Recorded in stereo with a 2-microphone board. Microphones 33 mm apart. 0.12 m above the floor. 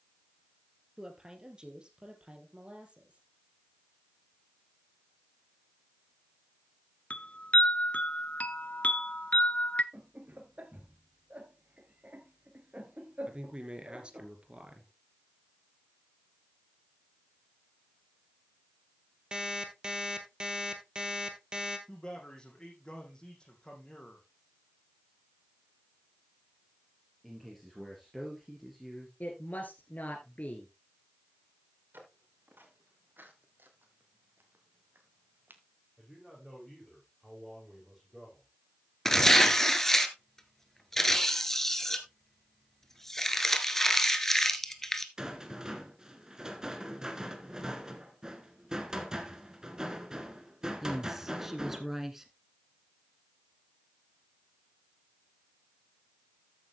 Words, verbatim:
To a pint of juice, put a pint of molasses. I think we may ask you reply. Two batteries of eight guns each have come nearer. In cases where stove heat is used, it must not be. I do not know either how long we must go. Yes, she was right.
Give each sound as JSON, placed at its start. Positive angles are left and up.
{"t": 1.0, "sound": "a woman speaking", "side_deg": -20, "distance_m": 2.0}
{"t": 7.1, "sound": "a chime", "side_deg": 45, "distance_m": 0.6}
{"t": 9.9, "sound": "laughter", "side_deg": -45, "distance_m": 1.6}
{"t": 13.3, "sound": "a man speaking", "side_deg": -30, "distance_m": 2.0}
{"t": 19.3, "sound": "an alarm clock", "side_deg": -25, "distance_m": 1.8}
{"t": 21.9, "sound": "a man speaking", "side_deg": 20, "distance_m": 4.5}
{"t": 27.2, "sound": "a man speaking", "side_deg": 0, "distance_m": 2.5}
{"t": 29.2, "sound": "a woman speaking", "side_deg": 50, "distance_m": 1.9}
{"t": 31.9, "sound": "footsteps", "side_deg": -75, "distance_m": 4.5}
{"t": 36.0, "sound": "a man speaking", "side_deg": -5, "distance_m": 7.5}
{"t": 39.0, "sound": "tearing paper", "side_deg": 10, "distance_m": 1.3}
{"t": 45.2, "sound": "a rattle", "side_deg": -20, "distance_m": 1.7}
{"t": 50.8, "sound": "a woman speaking", "side_deg": -10, "distance_m": 1.1}